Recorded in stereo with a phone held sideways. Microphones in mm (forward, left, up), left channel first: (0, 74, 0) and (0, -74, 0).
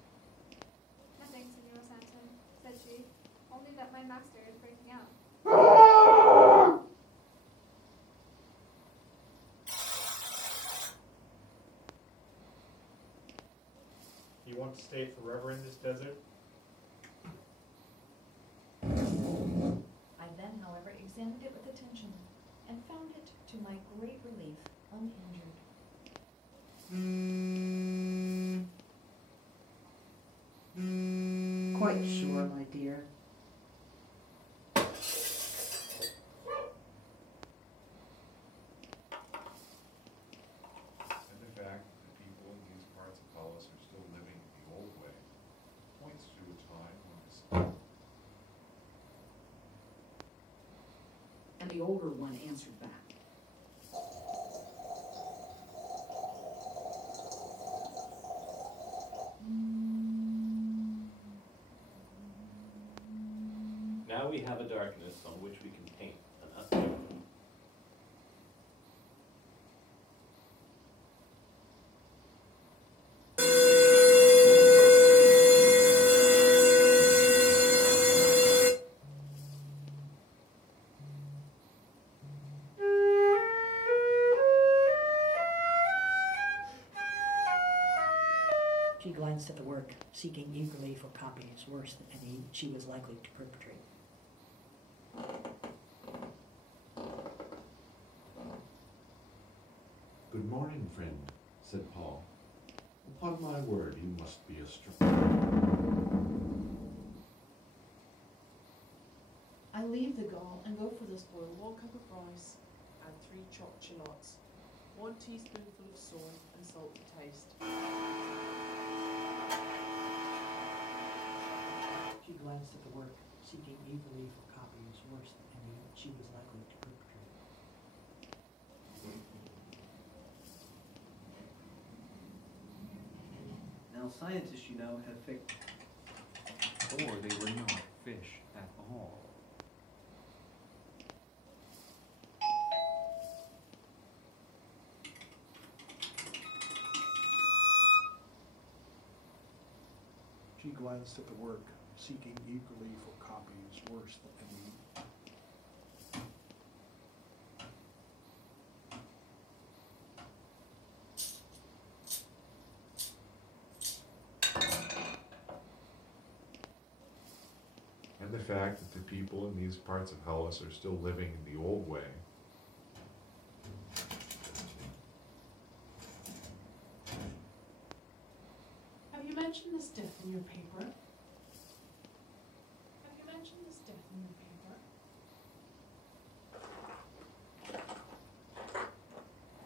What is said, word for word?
Nothing, Senor Santon, said she, only that my master is breaking out. You want to stay forever in this desert? I then, however, examined it with attention, and found it, to my great relief, uninjured. Mm. Mm. Quite sure, my dear. The older one answered back. Now we have a darkness on which we can paint an unknown. She glanced at the work, seeking eagerly for copies worse than any she was likely to perpetrate. Good morning, friend, said Paul. Upon my word, you must be a strong. I leave the Gaul and go for this boil. One cup of rice, add three chopped shallots, one teaspoonful of soy, and salt to taste. She glanced at the work, seeking eagerly for copies worse than any she was likely to perpetrate. Now scientists, you know, have fixed... Or they were not fish at all. She glanced at the work, seeking eagerly for copies worse than any. And the fact that the people in these parts of Hellas are still living in the old way. Have you mentioned this death in your paper? Have you mentioned this death in your paper?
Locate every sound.
1.2 s a woman speaking: 20° left (ahead or behind), 0.8 m
5.5 s a scream: 60° right (ahead or behind), 1.2 m
9.7 s a buzzer: 65° right (ahead or behind), 2 m
14.4 s a man speaking: 40° left (ahead or behind), 1.7 m
17.0 s a splash: 60° right (ahead or behind), 1.1 m
18.8 s a zipper: 85° right, 1.8 m
20.2 s a woman speaking: 50° right (ahead or behind), 1.1 m
26.9 s a phone buzzing: 55° right (ahead or behind), 2.0 m
31.7 s a woman speaking: 70° right (ahead or behind), 0.7 m
34.8 s breaking glass: 55° right (ahead or behind), 0.9 m
39.1 s a running tap: 60° left (ahead or behind), 0.6 m
41.3 s a man speaking: 70° left (ahead or behind), 1.1 m
47.5 s knocking: 40° right (ahead or behind), 0.8 m
51.6 s a woman speaking: 55° left (ahead or behind), 1.6 m
53.9 s boiling: 45° right (ahead or behind), 1.3 m
59.4 s a pop: 45° left (ahead or behind), 1.7 m
64.0 s a man speaking: 50° left (ahead or behind), 1.4 m
66.7 s hammering: 60° left (ahead or behind), 1.2 m
73.4 s an alarm: 15° right (ahead or behind), 0.8 m
78.8 s a phone buzzing: 75° right (ahead or behind), 1.8 m
82.8 s a flute: 75° right (ahead or behind), 1.8 m
89.0 s a man speaking: 55° right (ahead or behind), 0.6 m
95.1 s a squeak: 30° left (ahead or behind), 0.8 m
100.3 s a man speaking: 50° left (ahead or behind), 1.7 m
105.0 s an explosion: 20° left (ahead or behind), 0.5 m
109.7 s a woman speaking: 50° left (ahead or behind), 1.1 m
111.3 s a woman speaking: 25° left (ahead or behind), 0.8 m
117.6 s a blender: 70° right (ahead or behind), 1.6 m
122.2 s a man speaking: 40° left (ahead or behind), 2 m
128.8 s a child speaking: 70° right (ahead or behind), 1.7 m
133.9 s a man speaking: centre (ahead or behind), 1.0 m
135.5 s writing: 70° right (ahead or behind), 2 m
136.9 s a man speaking: 10° left (ahead or behind), 0.6 m
142.4 s a doorbell: 55° right (ahead or behind), 2.5 m
145.0 s writing: 55° right (ahead or behind), 1.5 m
146.4 s a violin: 60° right (ahead or behind), 1.5 m
150.6 s a man speaking: 30° right (ahead or behind), 0.6 m
154.9 s an alarm clock: 45° right (ahead or behind), 1.3 m
161.2 s a dropped coin: 50° right (ahead or behind), 1.2 m
164.4 s dishes clattering: 65° right (ahead or behind), 2 m
168.2 s a man speaking: 30° left (ahead or behind), 0.6 m
172.9 s a cupboard door: 70° right (ahead or behind), 2 m
179.1 s a woman speaking: 40° left (ahead or behind), 2.0 m
183.0 s a woman speaking: 50° right (ahead or behind), 1.1 m
186.5 s footsteps: 30° left (ahead or behind), 1.0 m; by 189.7 s 55° right (ahead or behind), 1.5 m